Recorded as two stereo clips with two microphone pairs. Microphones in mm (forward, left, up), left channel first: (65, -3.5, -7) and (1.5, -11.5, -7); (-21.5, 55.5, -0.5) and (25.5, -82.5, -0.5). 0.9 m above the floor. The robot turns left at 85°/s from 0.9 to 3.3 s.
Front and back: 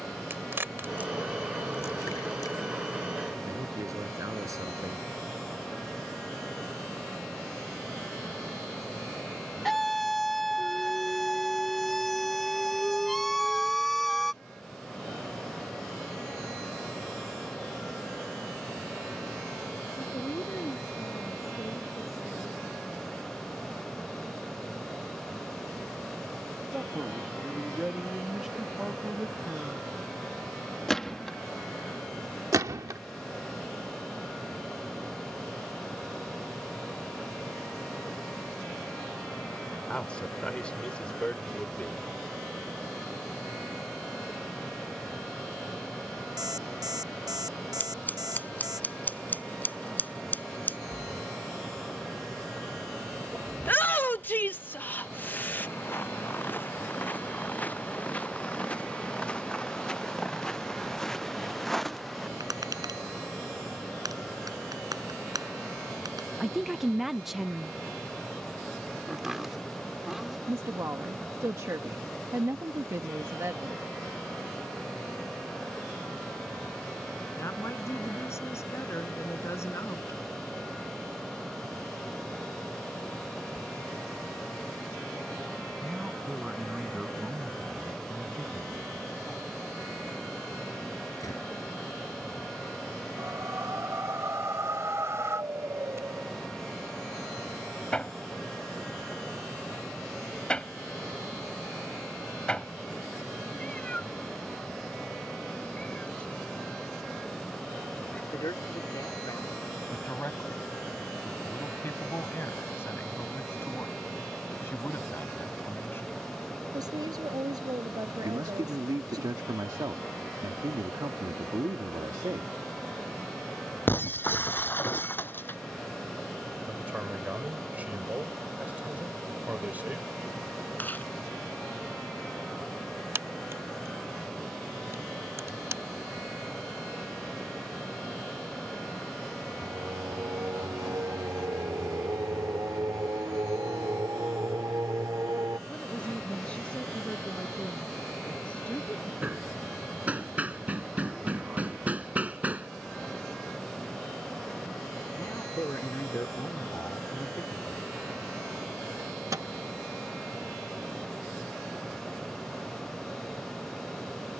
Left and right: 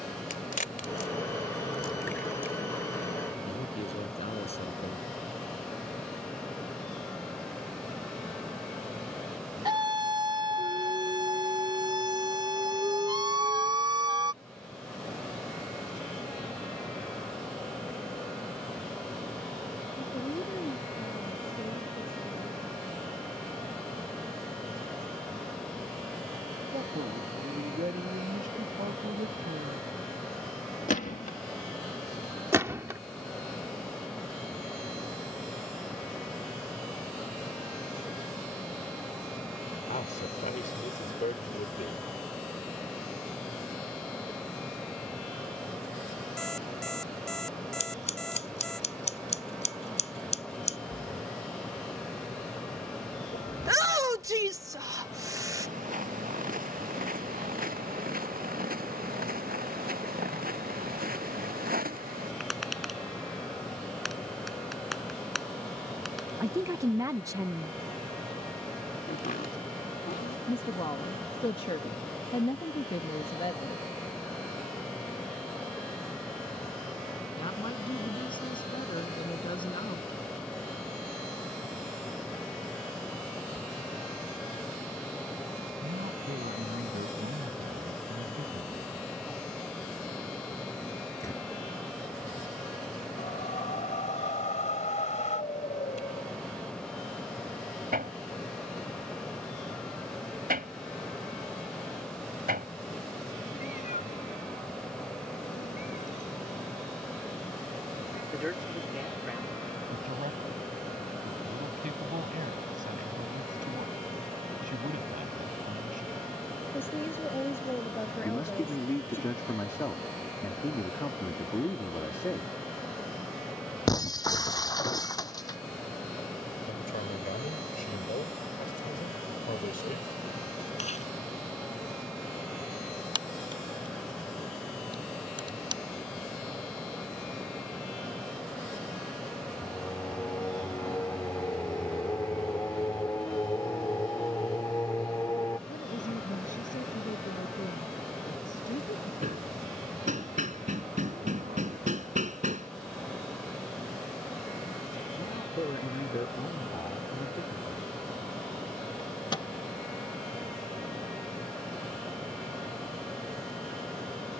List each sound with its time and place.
0.3 s a crack: 135° left; by 2.5 s 5° right
3.4 s a man speaking: 155° left
9.7 s a scream: 70° right
20.0 s a woman speaking: 45° left
26.7 s a man speaking: 90° right
30.9 s a gunshot: 90° left
32.5 s a gunshot: 140° right
39.9 s a man speaking: 80° left
46.4 s an alarm clock: 165° right
47.8 s scissors: 70° left
50.9 s a splash: 105° left
53.6 s a shout: 20° right
55.6 s footsteps: 45° right; by 62.3 s 80° right
62.4 s tapping: 160° right
66.4 s a woman speaking: 85° right
69.1 s chopping: 105° left
70.5 s a woman speaking: 155° left
77.4 s a woman speaking: 55° left
83.5 s a thud: 135° right
85.8 s a man speaking: 90° right
91.2 s a gunshot: 40° left
93.2 s a whoosh: 145° left
97.9 s hammering: 65° right
103.5 s a cat meowing: 80° left
108.3 s a man speaking: 15° left
109.9 s a man speaking: 45° right
116.7 s a woman speaking: 175° right
118.2 s a man speaking: straight behind
123.9 s breaking glass: 50° left
126.7 s a man speaking: 125° left
130.8 s chewing: 70° left
133.2 s a crack: 125° right
139.6 s singing: 175° left
145.7 s a woman speaking: 80° left
149.2 s hammering: 105° right
155.2 s a man speaking: 50° left
159.0 s a microwave: 165° left